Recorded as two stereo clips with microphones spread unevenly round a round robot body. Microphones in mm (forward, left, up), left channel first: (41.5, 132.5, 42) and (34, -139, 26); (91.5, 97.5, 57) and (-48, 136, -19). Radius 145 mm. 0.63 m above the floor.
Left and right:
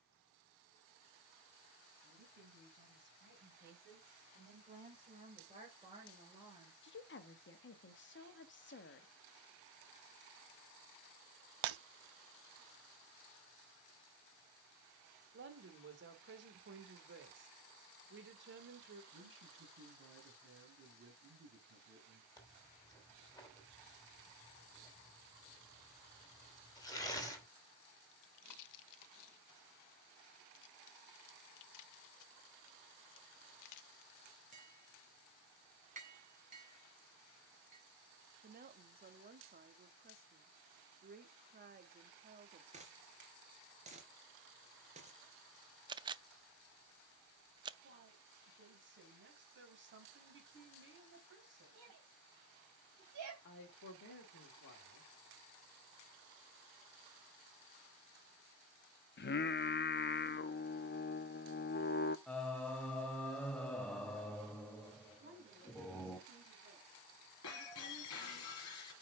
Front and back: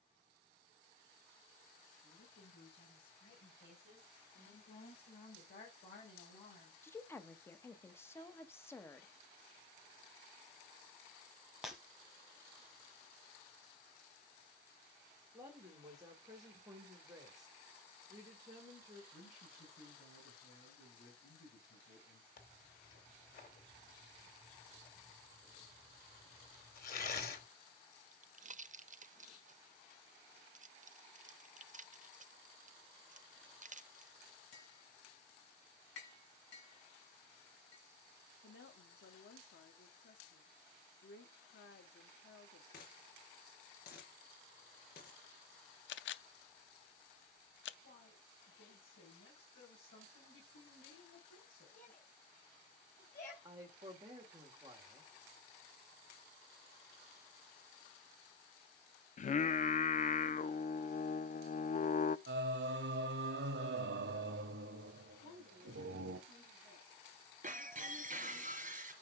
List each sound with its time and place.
2.0 s a woman speaking: 45° right, 4.5 m; by 6.7 s 15° right, 3 m
6.8 s a woman speaking: 90° left, 1.3 m
11.6 s breaking glass: 95° right, 0.9 m
15.3 s a woman speaking: 140° right, 2 m
19.1 s a man speaking: 45° right, 5.5 m
22.4 s tearing paper: 10° left, 3 m
28.1 s a pop: 115° left, 0.6 m
34.5 s tapping: 30° right, 4 m
38.4 s a woman speaking: 50° right, 1.2 m
42.7 s a dropped coin: 25° right, 2.5 m
45.9 s a camera shutter: 20° right, 0.5 m
47.8 s a woman speaking: 45° right, 4.5 m
51.7 s a shout: 80° right, 3.5 m
53.5 s a man speaking: 130° left, 1.7 m
59.2 s singing: 40° left, 0.6 m
62.3 s singing: 175° left, 0.8 m
65.2 s a woman speaking: 45° right, 6 m
67.4 s breaking glass: 130° left, 2.5 m